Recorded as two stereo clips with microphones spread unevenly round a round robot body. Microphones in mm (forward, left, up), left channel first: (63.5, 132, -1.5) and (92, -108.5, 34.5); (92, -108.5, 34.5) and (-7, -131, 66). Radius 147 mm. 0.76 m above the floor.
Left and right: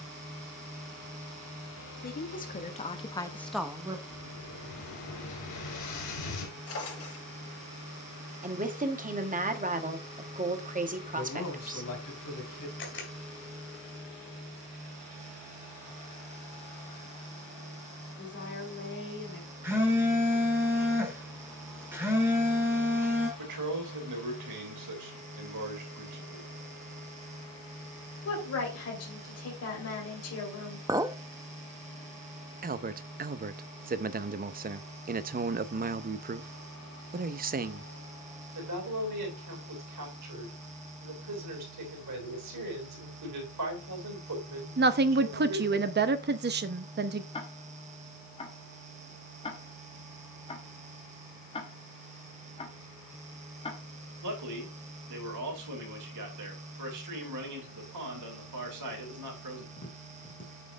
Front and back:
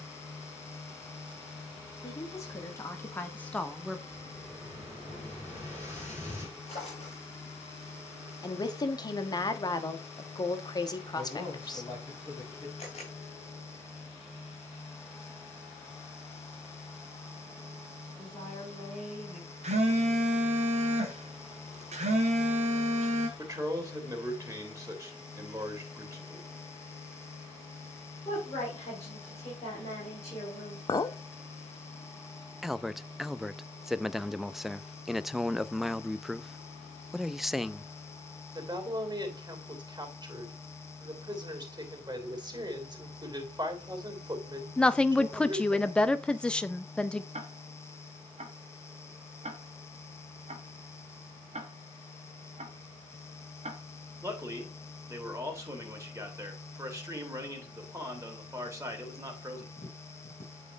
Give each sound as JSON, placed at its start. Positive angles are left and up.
{"t": 2.0, "sound": "a woman speaking", "azimuth_deg": 60, "distance_m": 1.9}
{"t": 4.1, "sound": "an explosion", "azimuth_deg": 120, "distance_m": 3.0}
{"t": 6.7, "sound": "a drawer", "azimuth_deg": 70, "distance_m": 4.5}
{"t": 8.4, "sound": "a woman speaking", "azimuth_deg": -25, "distance_m": 1.5}
{"t": 11.1, "sound": "a man speaking", "azimuth_deg": 85, "distance_m": 4.5}
{"t": 12.8, "sound": "a camera shutter", "azimuth_deg": 55, "distance_m": 3.5}
{"t": 18.2, "sound": "a woman speaking", "azimuth_deg": 60, "distance_m": 4.0}
{"t": 19.6, "sound": "a phone buzzing", "azimuth_deg": -165, "distance_m": 1.2}
{"t": 23.4, "sound": "a man speaking", "azimuth_deg": -105, "distance_m": 3.0}
{"t": 28.2, "sound": "a woman speaking", "azimuth_deg": 80, "distance_m": 3.0}
{"t": 30.9, "sound": "a clink", "azimuth_deg": -5, "distance_m": 0.7}
{"t": 32.6, "sound": "a man speaking", "azimuth_deg": -50, "distance_m": 0.5}
{"t": 38.5, "sound": "a woman speaking", "azimuth_deg": -115, "distance_m": 3.5}
{"t": 44.8, "sound": "a woman speaking", "azimuth_deg": -45, "distance_m": 0.7}
{"t": 47.3, "sound": "ticking", "azimuth_deg": 160, "distance_m": 1.0}
{"t": 54.2, "sound": "a man speaking", "azimuth_deg": -105, "distance_m": 3.0}
{"t": 59.8, "sound": "tapping", "azimuth_deg": 40, "distance_m": 2.5}